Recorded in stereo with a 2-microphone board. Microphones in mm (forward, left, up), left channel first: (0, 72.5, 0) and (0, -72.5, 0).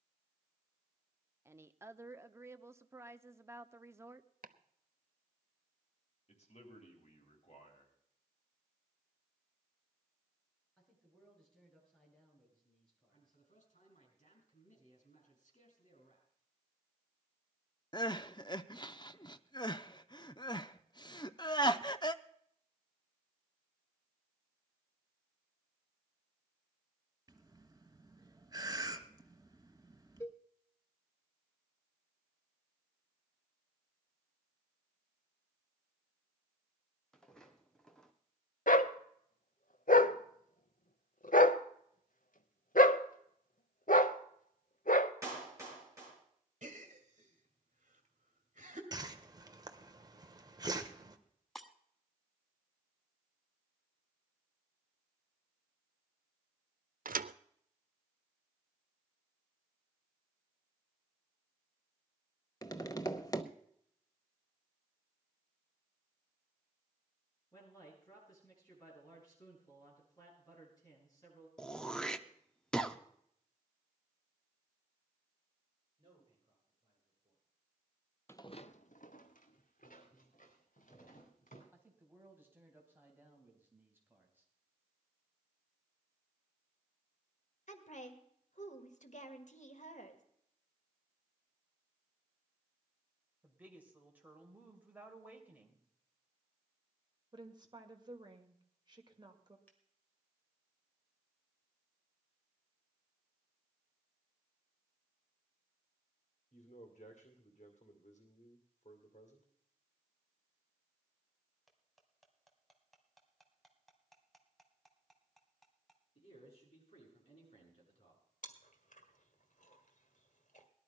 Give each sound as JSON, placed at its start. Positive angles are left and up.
{"t": 1.4, "sound": "a woman speaking", "side_deg": -20, "distance_m": 0.6}
{"t": 4.4, "sound": "chopping", "side_deg": -85, "distance_m": 0.8}
{"t": 6.3, "sound": "a man speaking", "side_deg": 50, "distance_m": 3.5}
{"t": 10.8, "sound": "a man speaking", "side_deg": 5, "distance_m": 8.5}
{"t": 13.1, "sound": "a man speaking", "side_deg": 60, "distance_m": 5.5}
{"t": 17.9, "sound": "crying", "side_deg": 30, "distance_m": 0.6}
{"t": 27.3, "sound": "breathing", "side_deg": -25, "distance_m": 1.3}
{"t": 30.2, "sound": "a cowbell", "side_deg": 20, "distance_m": 1.3}
{"t": 37.1, "sound": "footsteps", "side_deg": 5, "distance_m": 1.6}
{"t": 38.7, "sound": "a dog barking", "side_deg": 70, "distance_m": 0.7}
{"t": 45.2, "sound": "a clap", "side_deg": -20, "distance_m": 7.0}
{"t": 46.6, "sound": "a gasp", "side_deg": -60, "distance_m": 2.0}
{"t": 48.9, "sound": "a whoosh", "side_deg": -25, "distance_m": 1.1}
{"t": 51.5, "sound": "breaking glass", "side_deg": 0, "distance_m": 1.1}
{"t": 57.0, "sound": "a thud", "side_deg": -90, "distance_m": 0.5}
{"t": 62.6, "sound": "tapping", "side_deg": 25, "distance_m": 0.8}
{"t": 67.5, "sound": "a man speaking", "side_deg": 25, "distance_m": 9.5}
{"t": 71.6, "sound": "throat clearing", "side_deg": 5, "distance_m": 0.8}
{"t": 76.0, "sound": "a man speaking", "side_deg": -30, "distance_m": 10.0}
{"t": 78.3, "sound": "footsteps", "side_deg": 15, "distance_m": 0.7}
{"t": 81.7, "sound": "a man speaking", "side_deg": -15, "distance_m": 3.0}
{"t": 87.7, "sound": "a woman speaking", "side_deg": 60, "distance_m": 1.6}
{"t": 93.4, "sound": "a woman speaking", "side_deg": -10, "distance_m": 3.0}
{"t": 97.3, "sound": "a woman speaking", "side_deg": -30, "distance_m": 2.0}
{"t": 99.7, "sound": "a finger snap", "side_deg": 10, "distance_m": 2.0}
{"t": 106.5, "sound": "a man speaking", "side_deg": 55, "distance_m": 2.0}
{"t": 111.7, "sound": "cutlery clinking", "side_deg": 0, "distance_m": 2.0}
{"t": 116.2, "sound": "a man speaking", "side_deg": 45, "distance_m": 7.0}
{"t": 118.4, "sound": "chewing", "side_deg": 65, "distance_m": 1.8}